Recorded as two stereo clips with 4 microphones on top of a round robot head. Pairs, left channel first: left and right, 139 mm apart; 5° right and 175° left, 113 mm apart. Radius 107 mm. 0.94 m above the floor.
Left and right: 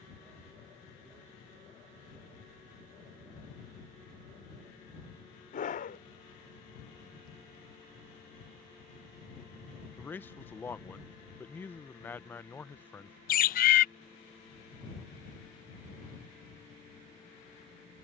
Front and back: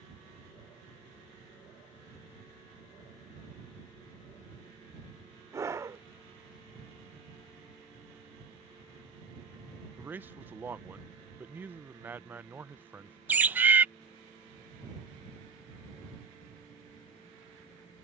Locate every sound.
5.5 s a scream: 115° left
10.0 s a man speaking: 140° left
13.3 s a bird: 100° left